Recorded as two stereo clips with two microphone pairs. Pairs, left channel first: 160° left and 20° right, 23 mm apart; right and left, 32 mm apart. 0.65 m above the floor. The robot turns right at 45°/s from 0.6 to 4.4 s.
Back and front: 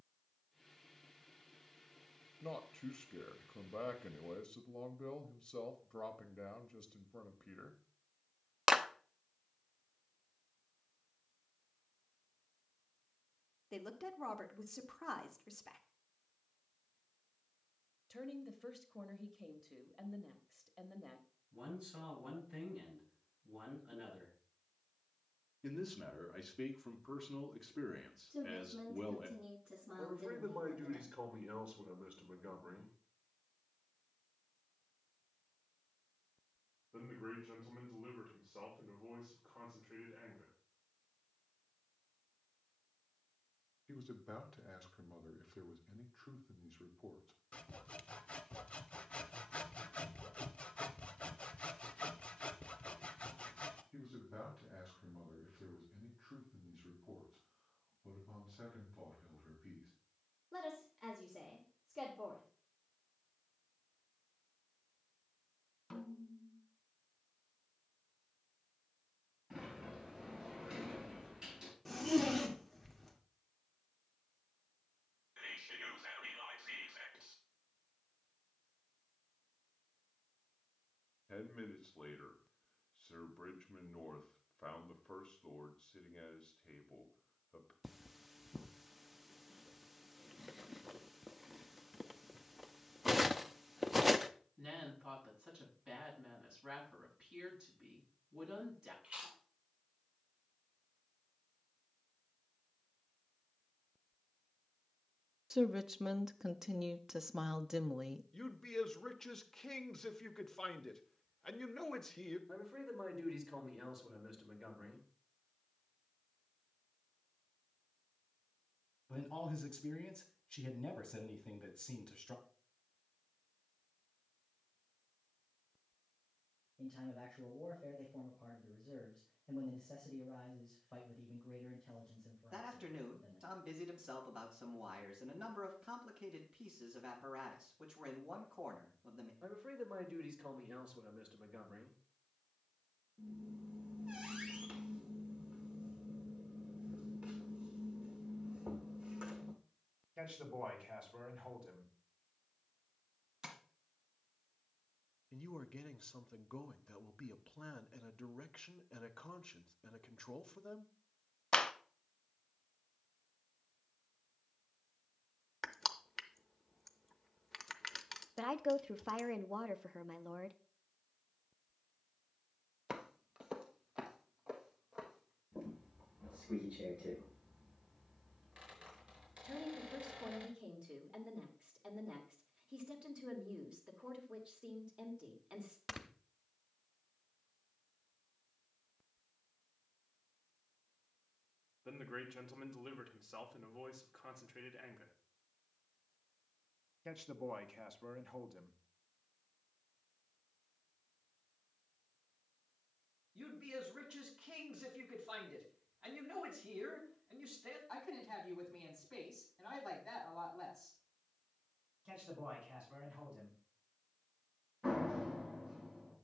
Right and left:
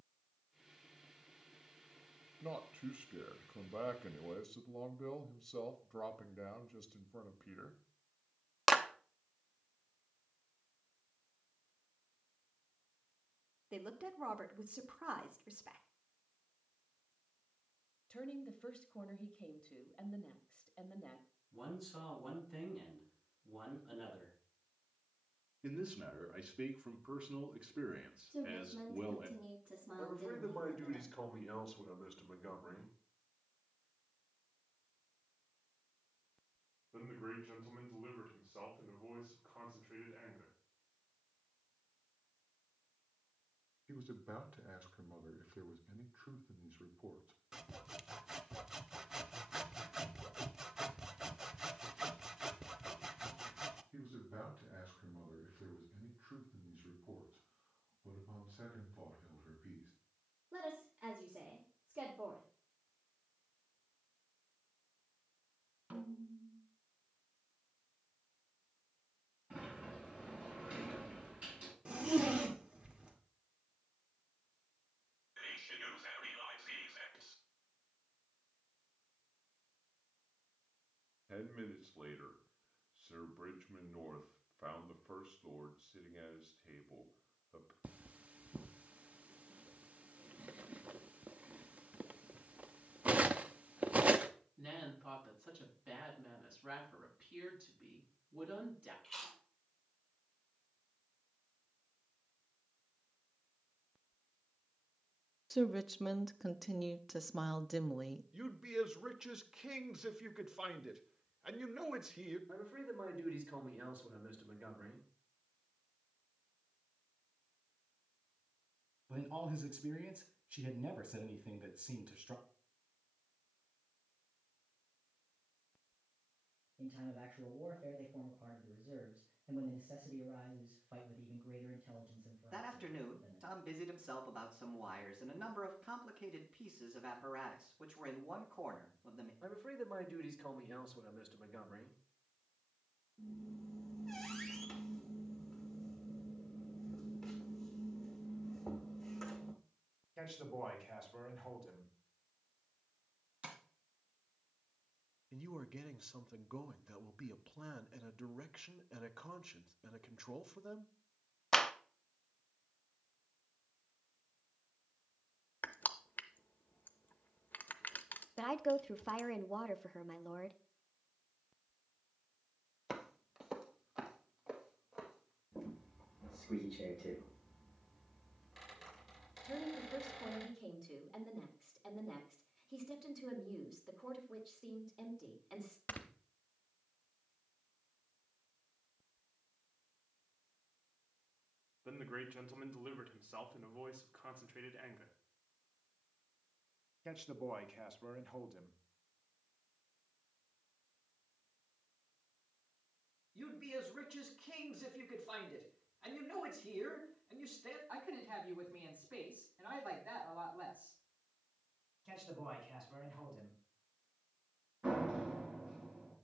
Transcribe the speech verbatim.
"Not too scared. Come back anyway," said Longbill, himself dropping down just in front of Peter. They looked at Robert with surprised respect. Turning the first corner he came to, and the next, and the next, one saw one thing and one another. In this matter, I speak from personal experience, Sir as Richmond well as... continued to smile. I'm afraid that my duties call me elsewhere, Mister Montgomery. Then the great gentleman delivered himself in a voice of concentrated anger. He was about to ask her mother if there was any truth in these reports. He was about to ask her mother if there was any truth in these reports, but upon second thought held her peace. Let us, as you say, scud forth. Ten minutes later, Sir Bridgman North found the First Lord sitting at his table. A Nan thought that such a bad man as Rapper appeared to be would undoubtedly. Sir Richmond continued to smile dimly. You'd be as rich as kings if you could find it. And you know it's here. I'm afraid that my duties call me elsewhere, Mister Montgomery. But in all his experience, she had never said anything that seemed to strike. In time of actual warfare, they form a part of the reserves, and when the necessity arises, fight with even greater intelligence and ferocity. That afternoon, Tom busied himself about some wires and a number of complicated pieces of apparatus, which were in one corner of the... I'm afraid that my duties call me elsewhere, Mister Montgomery. Catch the boy, Casper, and hold him. And you are getting something going that will be a plan and a direction and a conscience and a control for them? But I'd go through fire and water for her, my lord. Squeaky chair, too. Turning the first corner he came to, and the next, and the next, he stepped into a mews, the court of which seemed empty, and... Then the great gentleman delivered himself in a voice of concentrated anger. Catch the boy, Casper, and hold him. You'd be as rich as kings if you could find it. And you know it's here, and you stand... I couldn't have you with me in space, and I'd like that a lot less. Catch the boy, Casper, and hold him.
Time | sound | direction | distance
2.4 | a man speaking | 90° left | 0.7 m
8.7 | a clap | 5° left | 0.7 m
13.7 | a woman speaking | 95° left | 1.1 m
18.1 | a woman speaking | 95° right | 1.1 m
21.5 | a man speaking | 20° left | 7 m
25.6 | a man speaking | 75° left | 1.2 m
28.3 | a woman speaking | 40° left | 7 m
30.0 | a man speaking | 5° left | 2.5 m
36.9 | a man speaking | 45° left | 3 m
43.9 | a man speaking | 80° left | 1.9 m
47.5 | sawing | 160° left | 0.6 m
53.9 | a man speaking | 70° left | 5 m
60.5 | a woman speaking | 65° left | 1.7 m
65.9 | a snare drum | 115° left | 2.5 m
69.5 | a sliding door | 45° left | 4.5 m
71.8 | a zipper | 85° left | 1.5 m
75.4 | whispering | 20° left | 2.5 m
81.3 | a man speaking | 115° left | 1.3 m
87.8 | cutlery clinking | 65° left | 0.5 m
94.6 | a woman speaking | 45° left | 6.5 m
99.0 | chewing | 10° left | 2.5 m
105.5 | a woman speaking | 5° left | 0.5 m
108.3 | a man speaking | 135° left | 0.9 m
112.5 | a man speaking | 65° left | 2.5 m
119.1 | a man speaking | 115° left | 1.6 m
126.8 | a man speaking | 100° left | 2.5 m
132.5 | a man speaking | 35° left | 3.5 m
139.4 | a man speaking | 25° left | 2.5 m
143.2 | a squeak | 5° right | 1.7 m
150.2 | a man speaking | 25° left | 3.5 m
153.4 | tapping | 40° left | 2 m
155.3 | a man speaking | 150° left | 0.7 m
161.5 | a clap | 170° right | 0.5 m
165.6 | crushing | 110° right | 0.5 m
168.4 | a woman speaking | 15° right | 0.5 m
172.9 | footsteps | 15° left | 0.9 m
175.5 | a squeak | 15° left | 4.5 m
179.4 | a woman speaking | 15° left | 2.5 m
185.9 | snoring | 100° right | 0.8 m
191.8 | a man speaking | 60° left | 1.8 m
197.1 | a man speaking | 40° left | 0.8 m
203.3 | a man speaking | 25° left | 4.5 m
207.9 | a woman speaking | 100° left | 5.5 m
212.1 | a man speaking | 20° left | 5.5 m
214.8 | a door slam | 45° left | 7.5 m